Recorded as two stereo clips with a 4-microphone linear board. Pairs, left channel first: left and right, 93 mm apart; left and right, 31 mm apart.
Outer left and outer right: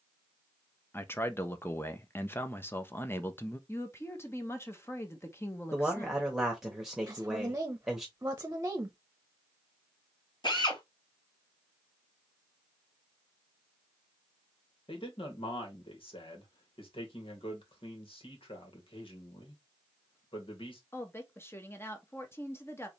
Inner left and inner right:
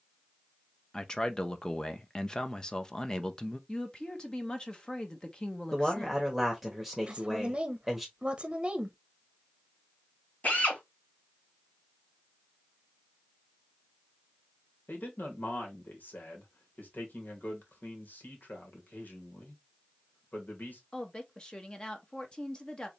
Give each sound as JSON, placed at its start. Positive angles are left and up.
{"t": 0.9, "sound": "a man speaking", "side_deg": 25, "distance_m": 0.9}
{"t": 3.7, "sound": "a woman speaking", "side_deg": 25, "distance_m": 1.1}
{"t": 5.7, "sound": "a man speaking", "side_deg": -5, "distance_m": 1.3}
{"t": 7.1, "sound": "a woman speaking", "side_deg": -25, "distance_m": 1.0}
{"t": 10.4, "sound": "a drill", "side_deg": 55, "distance_m": 2.5}
{"t": 14.9, "sound": "a man speaking", "side_deg": 75, "distance_m": 2.5}
{"t": 20.9, "sound": "a woman speaking", "side_deg": 25, "distance_m": 1.3}